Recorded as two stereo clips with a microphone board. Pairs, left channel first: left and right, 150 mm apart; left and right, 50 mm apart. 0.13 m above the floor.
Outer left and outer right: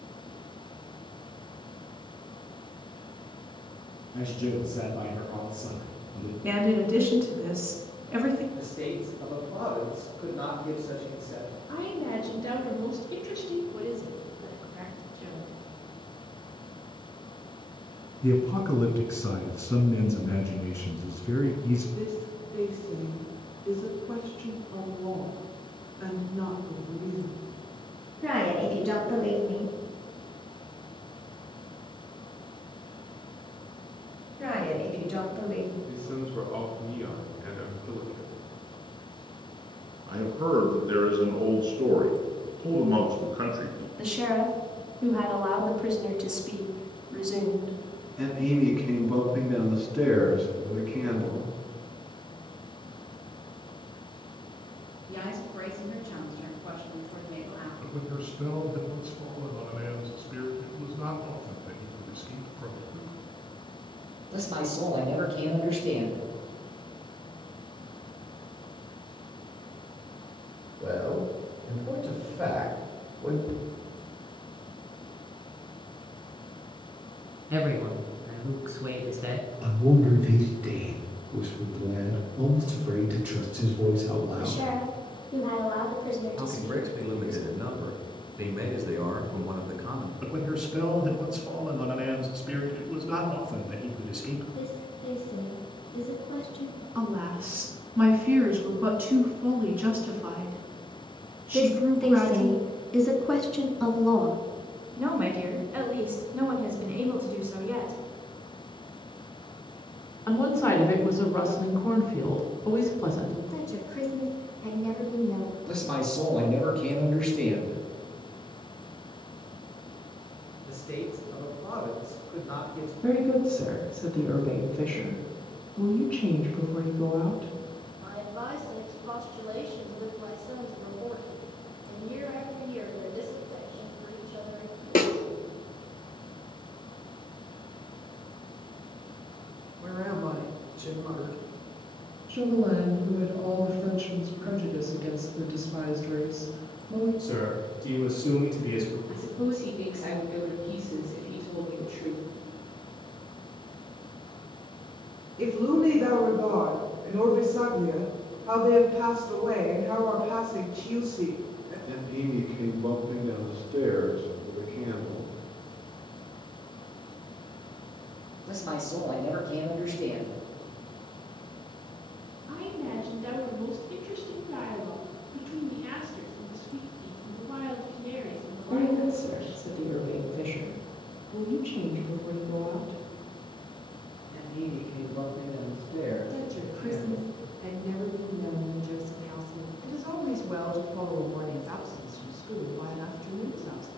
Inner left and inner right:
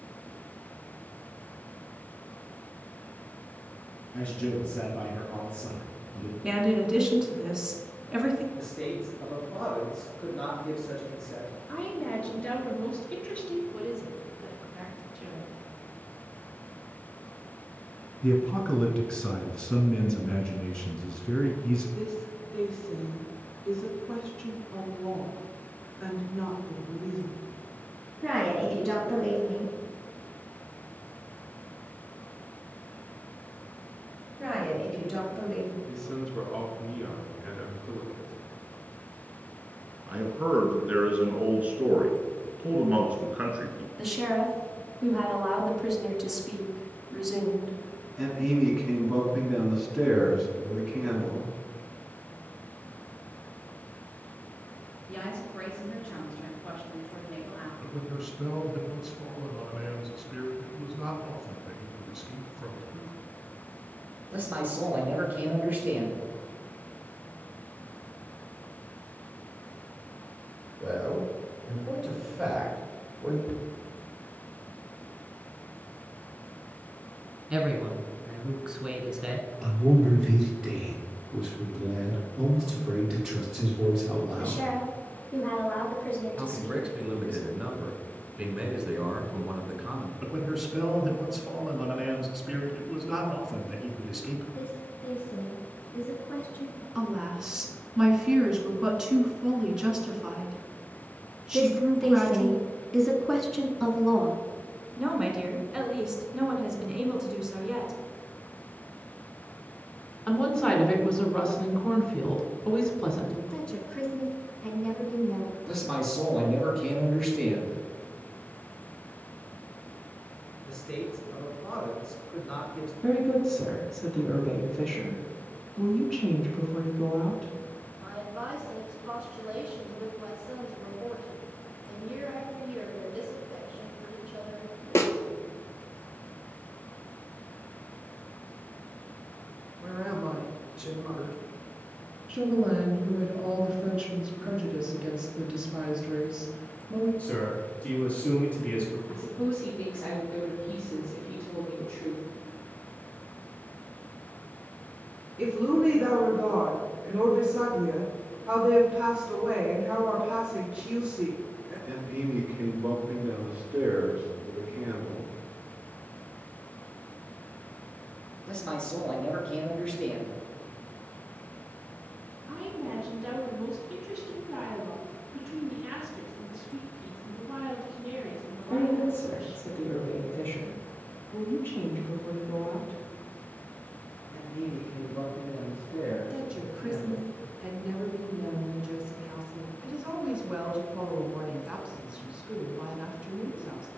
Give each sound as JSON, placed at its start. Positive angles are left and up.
{"t": 4.1, "sound": "a man speaking", "side_deg": 30, "distance_m": 1.6}
{"t": 6.4, "sound": "a woman speaking", "side_deg": -15, "distance_m": 1.1}
{"t": 8.5, "sound": "a man speaking", "side_deg": 15, "distance_m": 1.5}
{"t": 11.7, "sound": "a woman speaking", "side_deg": 25, "distance_m": 1.8}
{"t": 13.7, "sound": "a woman speaking", "side_deg": -20, "distance_m": 1.1}
{"t": 18.2, "sound": "a man speaking", "side_deg": 20, "distance_m": 1.4}
{"t": 21.9, "sound": "a woman speaking", "side_deg": 15, "distance_m": 1.7}
{"t": 28.2, "sound": "a woman speaking", "side_deg": 10, "distance_m": 1.9}
{"t": 34.4, "sound": "a woman speaking", "side_deg": 5, "distance_m": 2.5}
{"t": 35.9, "sound": "a man speaking", "side_deg": 10, "distance_m": 1.7}
{"t": 40.1, "sound": "a man speaking", "side_deg": -30, "distance_m": 1.5}
{"t": 44.0, "sound": "a woman speaking", "side_deg": -5, "distance_m": 1.5}
{"t": 48.2, "sound": "a man speaking", "side_deg": 0, "distance_m": 1.6}
{"t": 55.1, "sound": "a woman speaking", "side_deg": 25, "distance_m": 2.0}
{"t": 57.8, "sound": "a man speaking", "side_deg": -10, "distance_m": 1.2}
{"t": 64.3, "sound": "a man speaking", "side_deg": -40, "distance_m": 1.7}
{"t": 70.8, "sound": "a man speaking", "side_deg": -10, "distance_m": 2.5}
{"t": 73.5, "sound": "a cupboard door", "side_deg": 30, "distance_m": 0.6}
{"t": 77.5, "sound": "a man speaking", "side_deg": -15, "distance_m": 1.2}
{"t": 79.6, "sound": "a man speaking", "side_deg": -15, "distance_m": 2.0}
{"t": 84.4, "sound": "a woman speaking", "side_deg": 35, "distance_m": 1.9}
{"t": 86.4, "sound": "a man speaking", "side_deg": -20, "distance_m": 1.1}
{"t": 90.2, "sound": "a man speaking", "side_deg": -5, "distance_m": 1.3}
{"t": 94.5, "sound": "a woman speaking", "side_deg": 40, "distance_m": 2.0}
{"t": 97.0, "sound": "a woman speaking", "side_deg": -15, "distance_m": 1.2}
{"t": 101.5, "sound": "a woman speaking", "side_deg": 0, "distance_m": 1.1}
{"t": 105.0, "sound": "a woman speaking", "side_deg": -15, "distance_m": 1.1}
{"t": 110.3, "sound": "a woman speaking", "side_deg": 20, "distance_m": 1.0}
{"t": 113.5, "sound": "a woman speaking", "side_deg": 20, "distance_m": 1.2}
{"t": 115.7, "sound": "a man speaking", "side_deg": 5, "distance_m": 2.0}
{"t": 120.6, "sound": "a man speaking", "side_deg": 20, "distance_m": 1.0}
{"t": 123.0, "sound": "a woman speaking", "side_deg": 10, "distance_m": 1.1}
{"t": 128.0, "sound": "a woman speaking", "side_deg": -25, "distance_m": 1.2}
{"t": 134.9, "sound": "a snare drum", "side_deg": 70, "distance_m": 0.5}
{"t": 139.8, "sound": "a woman speaking", "side_deg": -20, "distance_m": 1.1}
{"t": 142.3, "sound": "a woman speaking", "side_deg": -20, "distance_m": 1.7}
{"t": 147.2, "sound": "a man speaking", "side_deg": 30, "distance_m": 2.5}
{"t": 149.1, "sound": "a woman speaking", "side_deg": 50, "distance_m": 1.9}
{"t": 155.4, "sound": "a woman speaking", "side_deg": -25, "distance_m": 1.9}
{"t": 161.8, "sound": "a man speaking", "side_deg": -40, "distance_m": 1.9}
{"t": 168.5, "sound": "a man speaking", "side_deg": 20, "distance_m": 1.6}
{"t": 172.5, "sound": "a woman speaking", "side_deg": -15, "distance_m": 1.5}
{"t": 178.7, "sound": "a woman speaking", "side_deg": 50, "distance_m": 2.0}
{"t": 184.3, "sound": "a man speaking", "side_deg": 60, "distance_m": 2.5}
{"t": 186.3, "sound": "a woman speaking", "side_deg": -25, "distance_m": 1.4}
{"t": 189.8, "sound": "a woman speaking", "side_deg": -25, "distance_m": 1.2}